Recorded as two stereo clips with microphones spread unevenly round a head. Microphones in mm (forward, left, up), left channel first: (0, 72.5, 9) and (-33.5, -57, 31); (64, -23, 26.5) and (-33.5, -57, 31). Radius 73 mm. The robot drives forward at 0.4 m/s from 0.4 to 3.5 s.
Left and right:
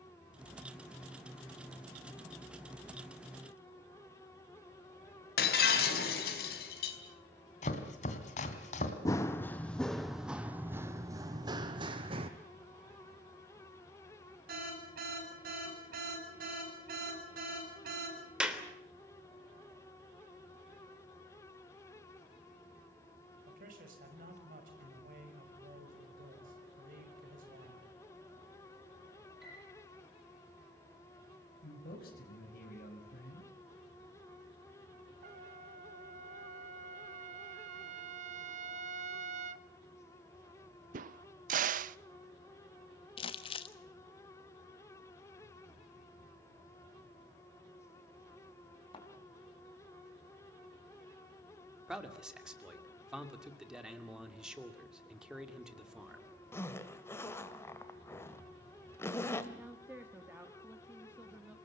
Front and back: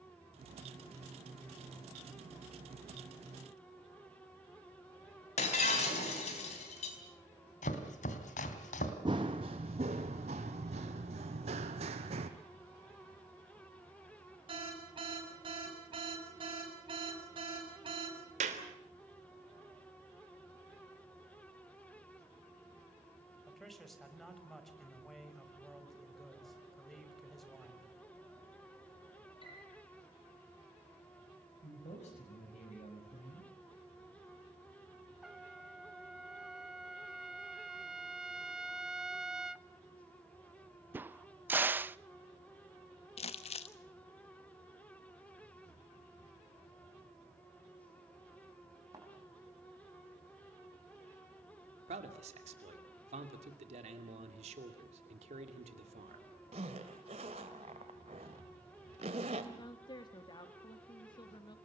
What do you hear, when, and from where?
5.4 s breaking glass: 60° left, 4.5 m
7.6 s chopping: 30° left, 2.5 m
9.1 s running footsteps: 145° left, 1.5 m; by 12.3 s 145° right, 2 m
14.5 s an alarm: 125° right, 7.5 m
18.4 s a clap: 170° left, 3.5 m
23.5 s a man speaking: 70° right, 6 m
29.4 s a piano: 15° right, 9 m
31.6 s a man speaking: 50° left, 5 m
35.2 s a trumpet: 75° right, 1.3 m
40.9 s a crack: 90° right, 0.7 m
43.2 s crumpling: 30° left, 1.3 m
48.9 s a thud: 130° left, 4.5 m
51.9 s a man speaking: 170° left, 2.5 m
56.5 s a zipper: 150° left, 1.8 m
59.6 s a woman speaking: 25° right, 1.7 m